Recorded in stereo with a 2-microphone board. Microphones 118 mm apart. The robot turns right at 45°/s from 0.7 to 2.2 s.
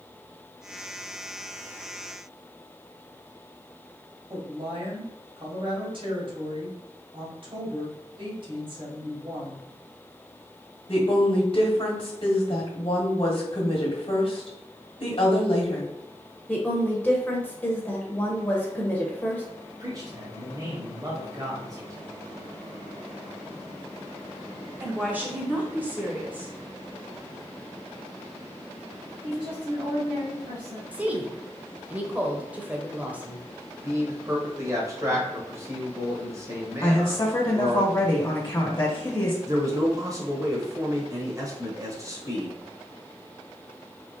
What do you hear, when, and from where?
4.3 s a woman speaking: 45° right (ahead or behind), 1.7 m
10.9 s a woman speaking: 45° left (ahead or behind), 1.5 m
16.5 s a woman speaking: 15° left (ahead or behind), 0.9 m
19.8 s a man speaking: 30° right (ahead or behind), 1.1 m
24.8 s a woman speaking: 15° right (ahead or behind), 1.4 m
29.2 s a woman speaking: 50° right (ahead or behind), 1.7 m
30.9 s a woman speaking: 10° right (ahead or behind), 0.9 m
33.8 s a man speaking: 25° right (ahead or behind), 1.4 m
36.8 s a woman speaking: 30° left (ahead or behind), 1.5 m
39.5 s a man speaking: 30° right (ahead or behind), 1.0 m